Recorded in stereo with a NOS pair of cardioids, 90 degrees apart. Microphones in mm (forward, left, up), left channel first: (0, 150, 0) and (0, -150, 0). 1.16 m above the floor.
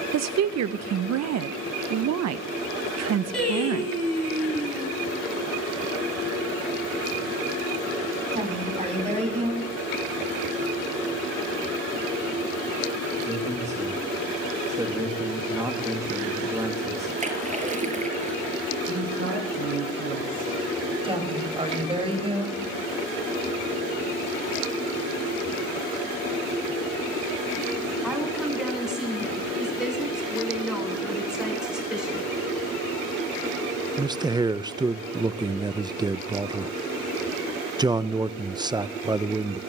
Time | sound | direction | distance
0.1 | a woman speaking | 65° right | 0.9 m
3.3 | singing | straight ahead | 9 m
8.3 | a woman speaking | 20° right | 8 m
13.3 | a man speaking | 10° right | 2.5 m
17.2 | a splash | 25° right | 3.5 m
18.9 | a woman speaking | 50° right | 8.5 m
21.0 | a woman speaking | 20° right | 6.5 m
28.0 | a woman speaking | straight ahead | 10 m
34.0 | a man speaking | 15° right | 0.6 m